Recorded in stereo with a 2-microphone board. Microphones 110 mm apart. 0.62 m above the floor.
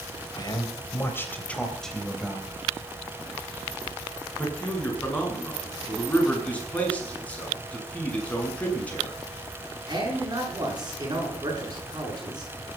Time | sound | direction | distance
0.3 | a man speaking | 35° left (ahead or behind) | 3 m
4.4 | a man speaking | 15° left (ahead or behind) | 6.5 m
9.9 | a man speaking | 35° right (ahead or behind) | 8.5 m